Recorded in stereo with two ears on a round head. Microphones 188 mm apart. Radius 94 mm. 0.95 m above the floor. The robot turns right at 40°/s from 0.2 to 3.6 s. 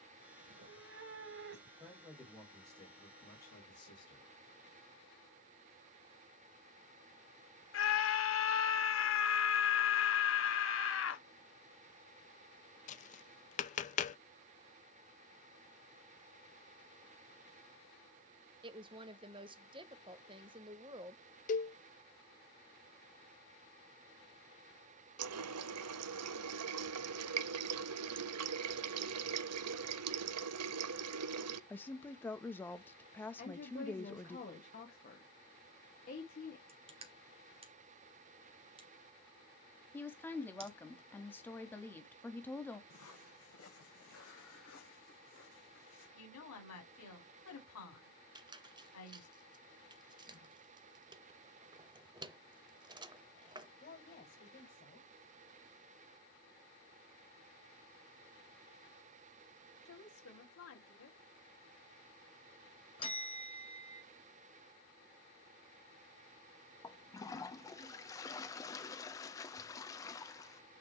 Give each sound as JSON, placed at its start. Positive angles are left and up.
{"t": 0.4, "sound": "a cat meowing", "azimuth_deg": -110, "distance_m": 1.2}
{"t": 1.8, "sound": "a man speaking", "azimuth_deg": -20, "distance_m": 4.5}
{"t": 7.7, "sound": "a scream", "side_deg": 65, "distance_m": 1.2}
{"t": 12.9, "sound": "tapping", "side_deg": 35, "distance_m": 0.6}
{"t": 18.6, "sound": "a woman speaking", "side_deg": -25, "distance_m": 0.8}
{"t": 21.5, "sound": "a cowbell", "side_deg": 40, "distance_m": 0.5}
{"t": 25.2, "sound": "a running tap", "side_deg": -85, "distance_m": 0.5}
{"t": 31.7, "sound": "a woman speaking", "side_deg": 10, "distance_m": 0.8}
{"t": 33.4, "sound": "a woman speaking", "side_deg": 45, "distance_m": 1.7}
{"t": 36.7, "sound": "crushing", "side_deg": -30, "distance_m": 1.4}
{"t": 39.9, "sound": "a woman speaking", "side_deg": 10, "distance_m": 1.5}
{"t": 42.9, "sound": "footsteps", "side_deg": 75, "distance_m": 5.5}
{"t": 46.1, "sound": "a woman speaking", "side_deg": 80, "distance_m": 4.5}
{"t": 48.4, "sound": "a squeak", "side_deg": -20, "distance_m": 0.7}
{"t": 53.8, "sound": "a woman speaking", "side_deg": 40, "distance_m": 4.5}
{"t": 59.9, "sound": "a woman speaking", "side_deg": 70, "distance_m": 2.5}
{"t": 63.0, "sound": "a bell", "side_deg": 25, "distance_m": 3.0}
{"t": 66.8, "sound": "a toilet flushing", "side_deg": 15, "distance_m": 0.7}